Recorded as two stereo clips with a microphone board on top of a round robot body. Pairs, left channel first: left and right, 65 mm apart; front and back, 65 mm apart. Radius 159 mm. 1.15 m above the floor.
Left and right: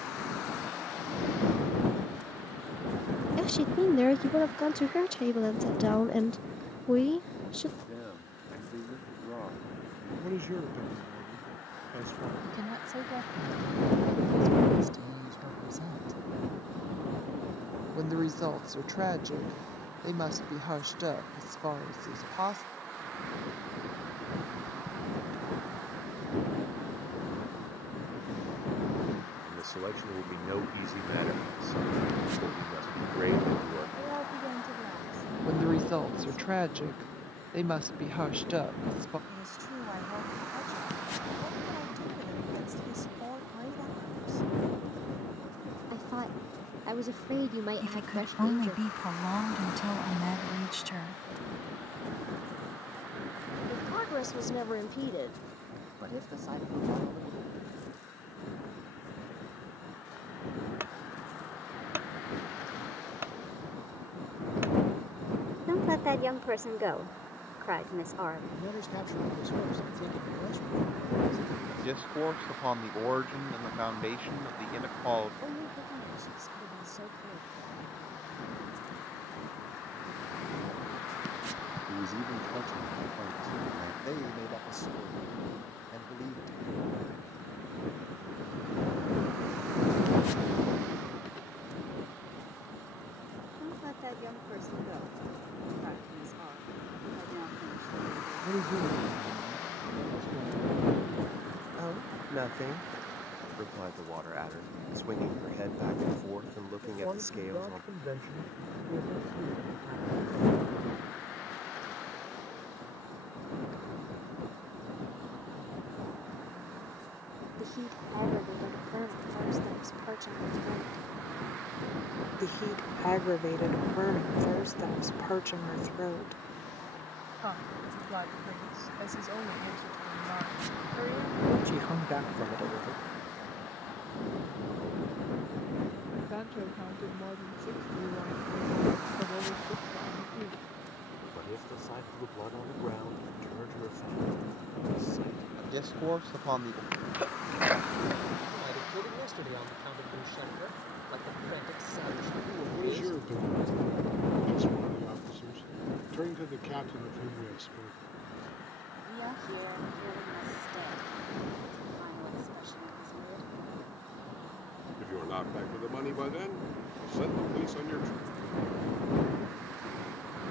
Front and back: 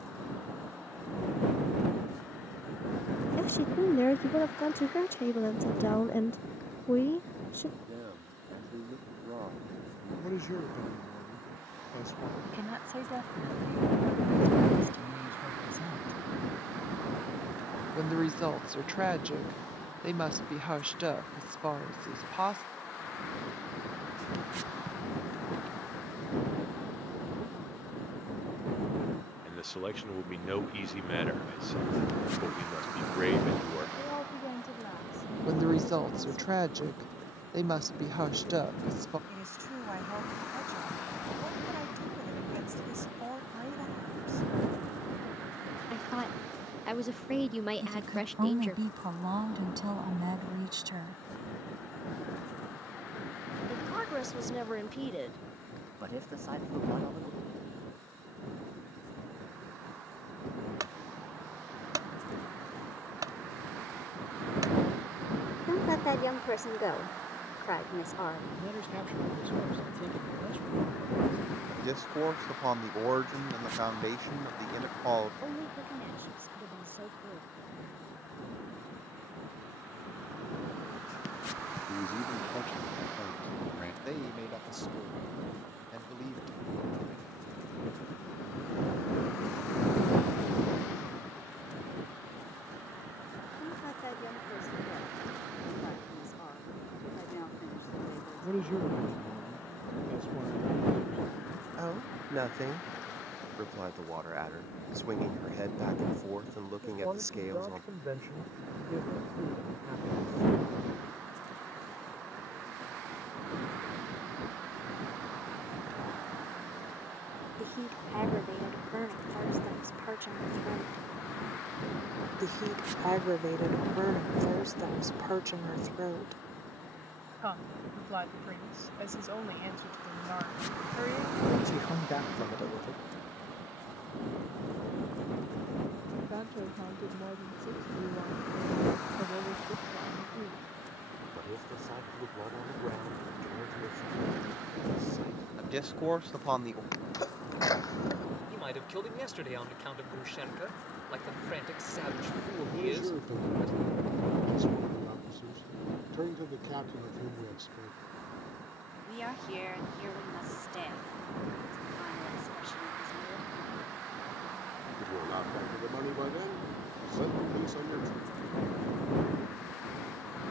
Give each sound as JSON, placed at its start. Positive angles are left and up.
{"t": 3.4, "sound": "a woman speaking", "azimuth_deg": 15}
{"t": 7.8, "sound": "a man speaking", "azimuth_deg": 170}
{"t": 10.2, "sound": "a man speaking", "azimuth_deg": -40}
{"t": 12.4, "sound": "a woman speaking", "azimuth_deg": -120}
{"t": 17.9, "sound": "a woman speaking", "azimuth_deg": -110}
{"t": 29.4, "sound": "a man speaking", "azimuth_deg": -85}
{"t": 34.0, "sound": "a woman speaking", "azimuth_deg": -40}
{"t": 35.5, "sound": "a woman speaking", "azimuth_deg": -165}
{"t": 39.3, "sound": "a woman speaking", "azimuth_deg": -135}
{"t": 45.9, "sound": "a woman speaking", "azimuth_deg": -85}
{"t": 47.8, "sound": "a woman speaking", "azimuth_deg": 175}
{"t": 53.7, "sound": "a woman speaking", "azimuth_deg": 90}
{"t": 56.0, "sound": "a man speaking", "azimuth_deg": -135}
{"t": 60.8, "sound": "a clunk", "azimuth_deg": -155}
{"t": 65.7, "sound": "a woman speaking", "azimuth_deg": -40}
{"t": 68.5, "sound": "a man speaking", "azimuth_deg": 110}
{"t": 71.7, "sound": "a man speaking", "azimuth_deg": -160}
{"t": 75.4, "sound": "a woman speaking", "azimuth_deg": -125}
{"t": 81.9, "sound": "a man speaking", "azimuth_deg": -65}
{"t": 84.0, "sound": "a man speaking", "azimuth_deg": 95}
{"t": 93.6, "sound": "a woman speaking", "azimuth_deg": -50}
{"t": 98.4, "sound": "a man speaking", "azimuth_deg": -105}
{"t": 101.8, "sound": "a man speaking", "azimuth_deg": -140}
{"t": 106.8, "sound": "a man speaking", "azimuth_deg": -135}
{"t": 117.6, "sound": "a woman speaking", "azimuth_deg": -125}
{"t": 122.4, "sound": "a woman speaking", "azimuth_deg": 140}
{"t": 127.4, "sound": "a woman speaking", "azimuth_deg": -135}
{"t": 131.7, "sound": "a man speaking", "azimuth_deg": -35}
{"t": 136.3, "sound": "a woman speaking", "azimuth_deg": 175}
{"t": 141.3, "sound": "a man speaking", "azimuth_deg": 135}
{"t": 145.6, "sound": "a man speaking", "azimuth_deg": -100}
{"t": 146.9, "sound": "a sneeze", "azimuth_deg": -25}
{"t": 148.5, "sound": "a man speaking", "azimuth_deg": -95}
{"t": 152.7, "sound": "a man speaking", "azimuth_deg": 175}
{"t": 159.1, "sound": "a woman speaking", "azimuth_deg": -85}
{"t": 165.0, "sound": "a man speaking", "azimuth_deg": 175}